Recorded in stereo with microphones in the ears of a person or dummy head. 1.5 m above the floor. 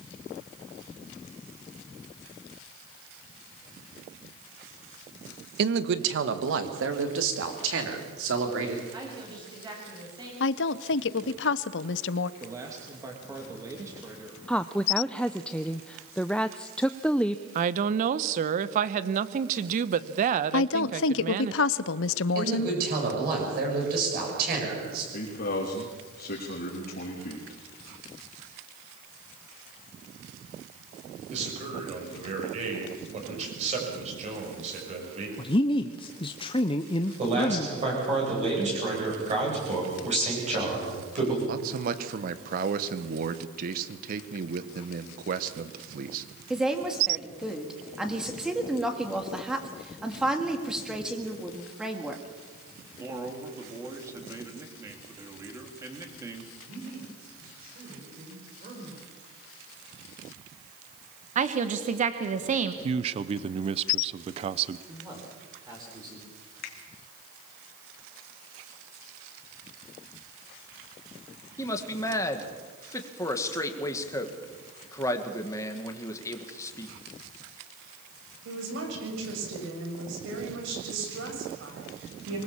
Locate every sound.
5.6 s a man speaking: 65° right (ahead or behind), 1.2 m; by 8.8 s 90° right, 4 m
8.9 s a woman speaking: 25° right (ahead or behind), 7.5 m
10.4 s a woman speaking: 75° left (ahead or behind), 0.8 m
12.4 s a man speaking: 20° right (ahead or behind), 2.5 m
14.5 s a woman speaking: 5° left (ahead or behind), 0.5 m
17.6 s a woman speaking: 50° right (ahead or behind), 0.9 m
20.5 s a woman speaking: 80° left, 0.7 m
22.4 s a man speaking: 55° right (ahead or behind), 7.5 m
25.1 s a man speaking: 55° left (ahead or behind), 3 m
31.3 s a man speaking: 40° right (ahead or behind), 6.5 m
35.4 s a man speaking: 25° left (ahead or behind), 0.7 m
37.2 s a man speaking: 35° right (ahead or behind), 9.5 m
41.5 s a man speaking: 50° right (ahead or behind), 1.5 m
46.5 s a woman speaking: centre (ahead or behind), 2.5 m
53.0 s a man speaking: 15° right (ahead or behind), 3.5 m
56.5 s a man speaking: 45° right (ahead or behind), 6.5 m
61.4 s a woman speaking: 40° right (ahead or behind), 1.2 m
62.8 s a man speaking: 35° right (ahead or behind), 0.6 m
64.9 s a man speaking: 20° right (ahead or behind), 4.5 m
66.6 s a finger snap: 65° left (ahead or behind), 1.9 m
71.6 s a man speaking: 20° left (ahead or behind), 2.0 m
78.5 s a woman speaking: 75° right (ahead or behind), 6.5 m